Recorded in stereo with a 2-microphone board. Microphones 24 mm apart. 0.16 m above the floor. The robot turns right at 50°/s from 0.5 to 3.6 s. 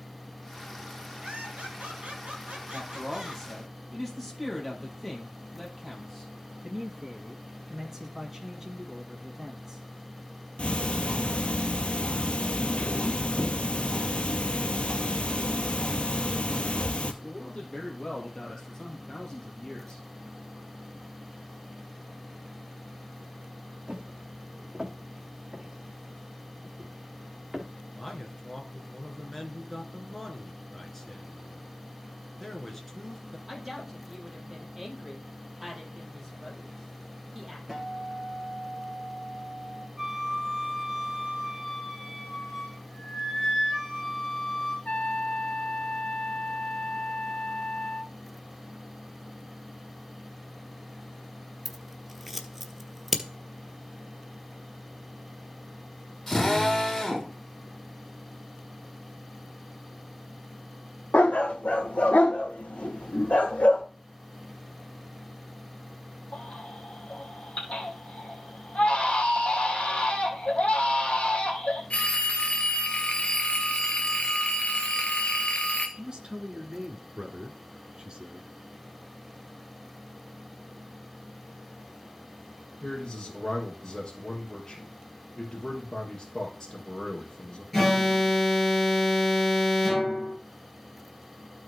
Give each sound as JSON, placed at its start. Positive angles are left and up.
{"t": 1.2, "sound": "laughter", "azimuth_deg": -135, "distance_m": 4.5}
{"t": 2.7, "sound": "a man speaking", "azimuth_deg": -45, "distance_m": 4.5}
{"t": 6.6, "sound": "a man speaking", "side_deg": -10, "distance_m": 1.6}
{"t": 10.6, "sound": "ticking", "side_deg": 55, "distance_m": 1.1}
{"t": 17.2, "sound": "a man speaking", "side_deg": 20, "distance_m": 3.5}
{"t": 23.9, "sound": "footsteps", "side_deg": -45, "distance_m": 1.7}
{"t": 27.9, "sound": "a man speaking", "side_deg": 5, "distance_m": 2.5}
{"t": 33.5, "sound": "a woman speaking", "side_deg": -15, "distance_m": 5.0}
{"t": 37.7, "sound": "a guitar", "side_deg": -5, "distance_m": 3.0}
{"t": 40.0, "sound": "a flute", "side_deg": -30, "distance_m": 7.0}
{"t": 44.9, "sound": "a trumpet", "side_deg": 75, "distance_m": 0.5}
{"t": 51.6, "sound": "scissors", "side_deg": 0, "distance_m": 1.3}
{"t": 56.3, "sound": "a drill", "side_deg": 5, "distance_m": 6.5}
{"t": 61.1, "sound": "a dog barking", "side_deg": 60, "distance_m": 2.0}
{"t": 66.3, "sound": "a baby crying", "side_deg": 45, "distance_m": 2.5}
{"t": 71.9, "sound": "a phone ringing", "side_deg": 50, "distance_m": 1.5}
{"t": 76.0, "sound": "a man speaking", "side_deg": -40, "distance_m": 1.9}
{"t": 82.8, "sound": "a man speaking", "side_deg": 15, "distance_m": 3.5}
{"t": 87.7, "sound": "an alarm", "side_deg": 0, "distance_m": 4.0}